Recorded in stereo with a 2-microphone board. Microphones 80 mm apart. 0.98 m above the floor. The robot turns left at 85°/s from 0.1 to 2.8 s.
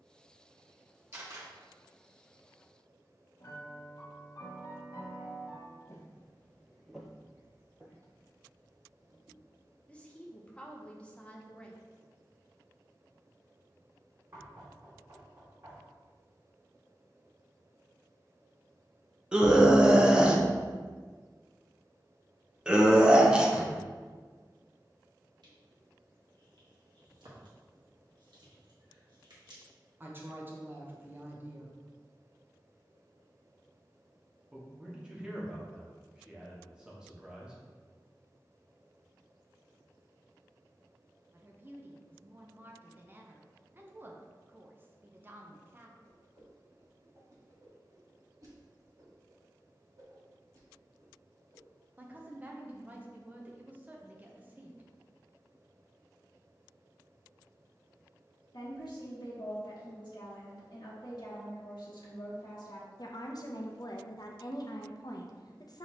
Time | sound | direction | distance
1.1 | a camera shutter | 30° right | 1.2 m
3.4 | a piano | 50° left (ahead or behind) | 1.3 m
5.9 | footsteps | 35° left (ahead or behind) | 1.2 m
9.9 | a woman speaking | 15° left (ahead or behind) | 0.6 m
14.3 | knocking | 45° right (ahead or behind) | 1.7 m
19.3 | a scream | 10° right (ahead or behind) | 0.8 m
25.4 | crushing | 70° right (ahead or behind) | 1.3 m
30.0 | a woman speaking | 25° right (ahead or behind) | 0.8 m
34.5 | a man speaking | 10° right (ahead or behind) | 1.0 m
41.3 | a woman speaking | 25° right (ahead or behind) | 0.6 m
46.0 | a whoosh | 50° right (ahead or behind) | 1.3 m
52.0 | a woman speaking | 20° right (ahead or behind) | 0.7 m
58.5 | a woman speaking | 70° left (ahead or behind) | 1.2 m
63.0 | a woman speaking | 55° left (ahead or behind) | 0.7 m